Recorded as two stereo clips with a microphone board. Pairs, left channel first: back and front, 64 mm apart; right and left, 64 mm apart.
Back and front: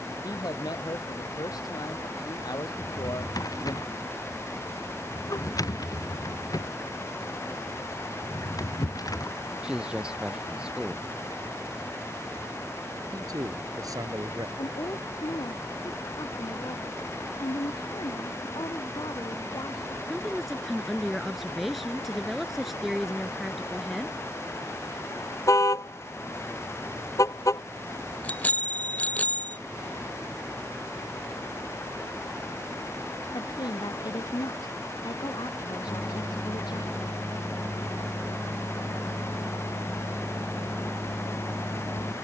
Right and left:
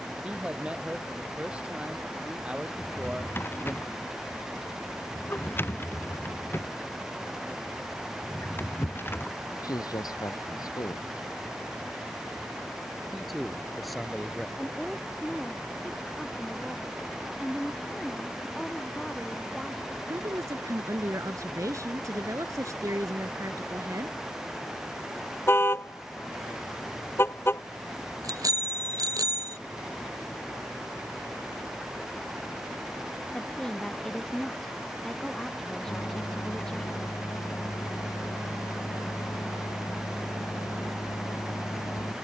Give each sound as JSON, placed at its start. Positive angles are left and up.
{"t": 0.2, "sound": "a man speaking", "azimuth_deg": 160}
{"t": 2.8, "sound": "a drawer", "azimuth_deg": -150}
{"t": 9.6, "sound": "a man speaking", "azimuth_deg": -75}
{"t": 13.1, "sound": "a man speaking", "azimuth_deg": 0}
{"t": 14.6, "sound": "a woman speaking", "azimuth_deg": 180}
{"t": 20.1, "sound": "a woman speaking", "azimuth_deg": 90}
{"t": 25.5, "sound": "a car horn", "azimuth_deg": -145}
{"t": 28.2, "sound": "a bicycle bell", "azimuth_deg": 110}
{"t": 33.3, "sound": "a woman speaking", "azimuth_deg": -170}
{"t": 35.9, "sound": "a microwave", "azimuth_deg": -120}